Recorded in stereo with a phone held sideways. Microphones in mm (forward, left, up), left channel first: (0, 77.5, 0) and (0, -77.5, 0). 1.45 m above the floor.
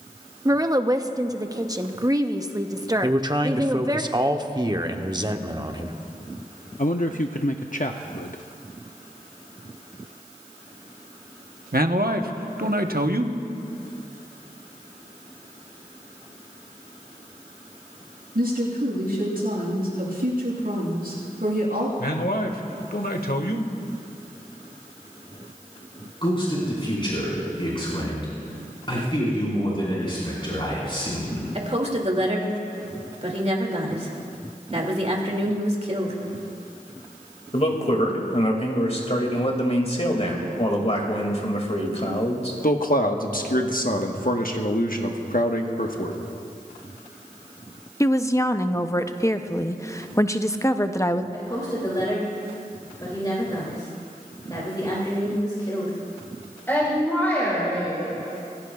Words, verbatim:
Marilla whisked into the kitchen, grievously disturbed. They were trying to focus very... all fear and resentment on him. I wonder if you could make a chap good. Man alive, don't I tell you? Mister Cooley showed signs of future promise, for he all... Man alive, don't I tell you? Ghost of the future, he exclaimed. I fear you more than any specter I have seen. I posted the letter, but he never got it. That was the afternoon he was killed. The boat quivered, and the painter was starting to let the mainsail down, while the black wind from the frayed clouds... Dull clouds obscured the sun and furnished an illusion of crowding earthward. She was yawning over it fearfully when she discovered that I was... I posted the letter, but he never got it. That was the afternoon he was killed. Admire me!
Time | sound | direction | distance
0.5 | a woman speaking | 25° right (ahead or behind) | 0.8 m
3.0 | a man speaking | 25° right (ahead or behind) | 0.9 m
6.8 | a man speaking | 60° left (ahead or behind) | 0.5 m
11.7 | a man speaking | 75° right (ahead or behind) | 1.0 m
18.4 | a woman speaking | 70° right (ahead or behind) | 7 m
22.0 | a man speaking | 75° left (ahead or behind) | 1.4 m
26.2 | a man speaking | 35° left (ahead or behind) | 4.5 m
31.6 | a woman speaking | 45° right (ahead or behind) | 2.5 m
37.5 | a man speaking | 45° left (ahead or behind) | 2.5 m
42.6 | a man speaking | 65° left (ahead or behind) | 1.3 m
48.0 | a woman speaking | 20° left (ahead or behind) | 0.6 m
51.3 | a woman speaking | 25° left (ahead or behind) | 2.5 m
56.7 | a woman speaking | 15° left (ahead or behind) | 4.5 m